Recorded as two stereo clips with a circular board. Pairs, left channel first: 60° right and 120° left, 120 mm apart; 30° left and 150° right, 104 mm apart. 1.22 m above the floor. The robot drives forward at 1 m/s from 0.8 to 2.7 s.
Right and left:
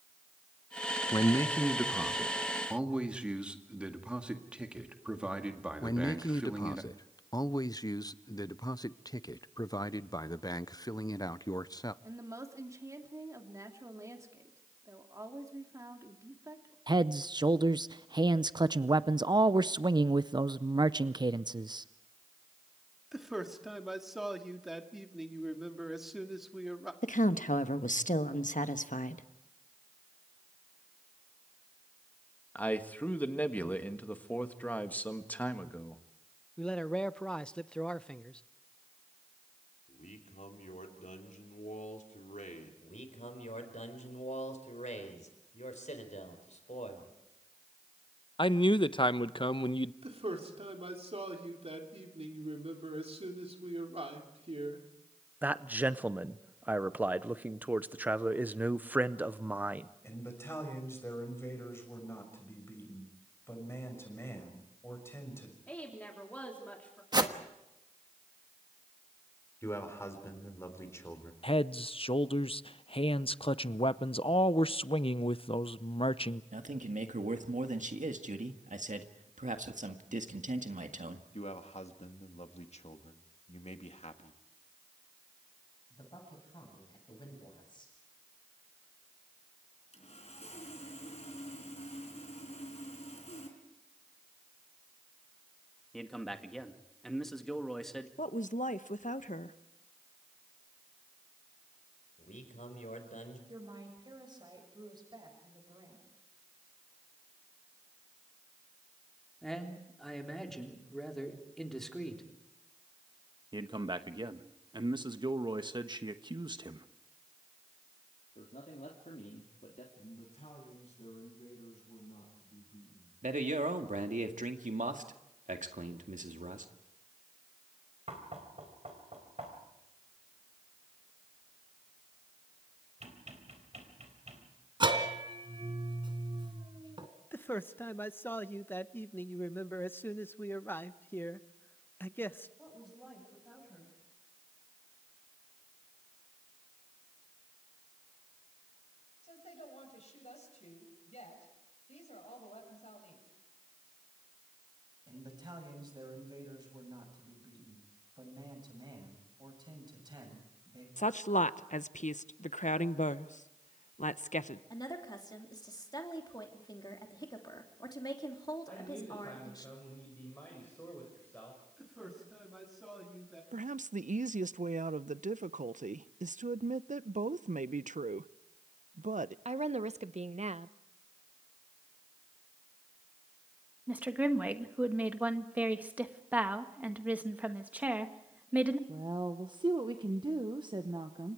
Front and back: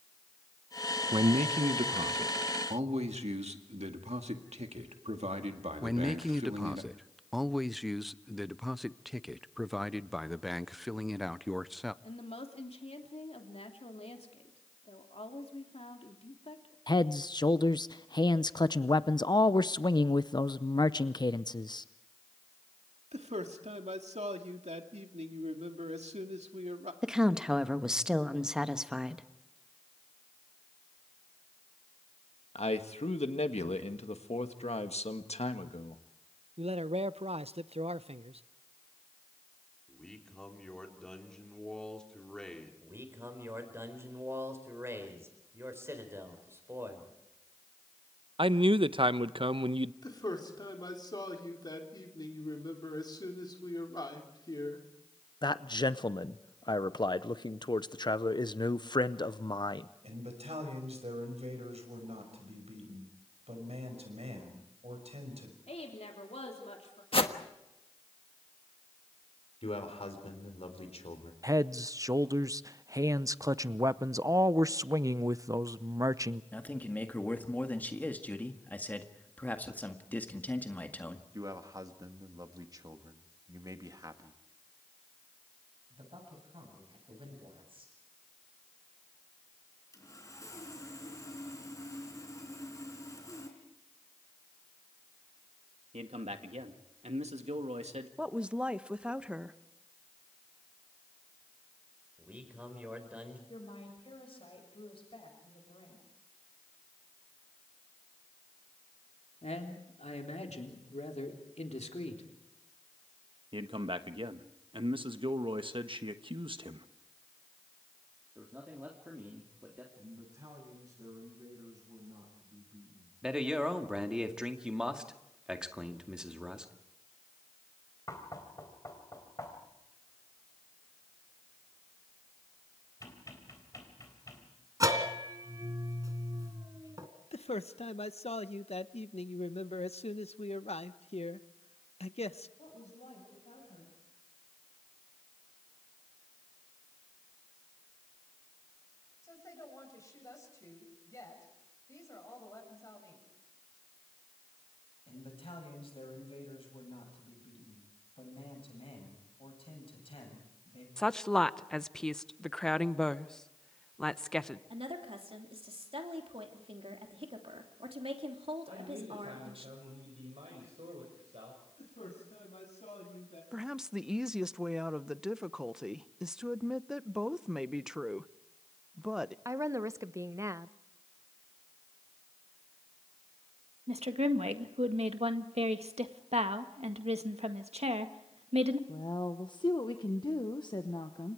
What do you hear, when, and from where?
1.1 s a man speaking: 115° right, 0.8 m; by 6.8 s 160° right, 2 m
5.8 s a man speaking: 60° right, 0.6 m
12.0 s a woman speaking: 55° left, 2.5 m
16.9 s a man speaking: 70° left, 0.6 m
23.1 s a man speaking: 155° right, 2 m
27.0 s a woman speaking: 65° right, 1.1 m
32.5 s a man speaking: 15° left, 1.7 m
36.6 s a man speaking: 145° right, 0.7 m
39.9 s a man speaking: 50° right, 3.5 m
42.8 s a man speaking: 80° right, 4 m
48.4 s a man speaking: 110° right, 0.7 m
50.0 s a man speaking: 80° left, 3.5 m
55.4 s a man speaking: 50° left, 0.8 m
60.0 s a man speaking: 130° right, 6 m
65.7 s a woman speaking: 20° left, 3.5 m
67.1 s a whoosh: 65° left, 1.3 m
69.6 s a man speaking: 10° left, 4 m
71.4 s a man speaking: 95° right, 0.7 m
76.5 s a man speaking: 105° left, 1.8 m
81.3 s a man speaking: 90° right, 1.7 m
85.9 s a man speaking: 115° right, 8.5 m
89.9 s sawing: 30° right, 4 m
95.9 s a man speaking: 150° right, 2.0 m
98.2 s a woman speaking: 70° right, 0.9 m
102.2 s a man speaking: 70° right, 5 m
103.5 s a woman speaking: 65° left, 6.5 m
109.4 s a man speaking: 25° left, 3.5 m
113.5 s a man speaking: 175° left, 1.3 m
118.3 s a man speaking: 75° right, 3 m
120.0 s a man speaking: 100° right, 8 m
123.2 s a man speaking: 130° left, 1.9 m
128.1 s knocking: 90° left, 4 m
134.8 s a bell: 160° left, 1.8 m
137.3 s a man speaking: 15° left, 1.0 m
142.6 s a woman speaking: 35° left, 5.5 m
149.2 s a woman speaking: 30° right, 7 m
155.1 s a man speaking: 65° left, 8 m
161.0 s a woman speaking: 55° right, 0.8 m
164.7 s a woman speaking: 120° right, 3 m
168.7 s a man speaking: 135° right, 6 m
171.8 s a man speaking: 30° left, 6.5 m
173.5 s a woman speaking: 125° left, 0.5 m
179.4 s a woman speaking: 150° left, 0.7 m
183.9 s a woman speaking: 165° right, 1.7 m
188.9 s a woman speaking: 70° left, 1.1 m